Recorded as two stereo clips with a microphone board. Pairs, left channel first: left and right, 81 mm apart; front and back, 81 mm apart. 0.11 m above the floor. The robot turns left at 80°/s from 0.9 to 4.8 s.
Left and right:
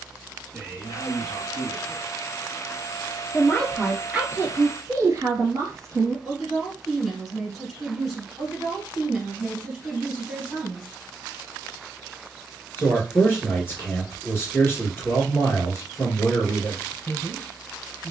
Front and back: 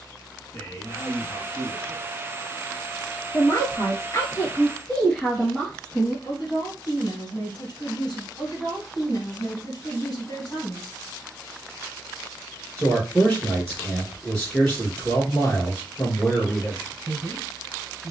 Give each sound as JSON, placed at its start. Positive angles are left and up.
{"t": 0.5, "sound": "a man speaking", "azimuth_deg": -25, "distance_m": 1.6}
{"t": 3.3, "sound": "a woman speaking", "azimuth_deg": 40, "distance_m": 1.4}
{"t": 6.2, "sound": "a woman speaking", "azimuth_deg": -10, "distance_m": 2.0}
{"t": 8.4, "sound": "a woman speaking", "azimuth_deg": -5, "distance_m": 2.5}
{"t": 12.8, "sound": "a man speaking", "azimuth_deg": 60, "distance_m": 1.8}
{"t": 17.0, "sound": "a woman speaking", "azimuth_deg": 150, "distance_m": 1.6}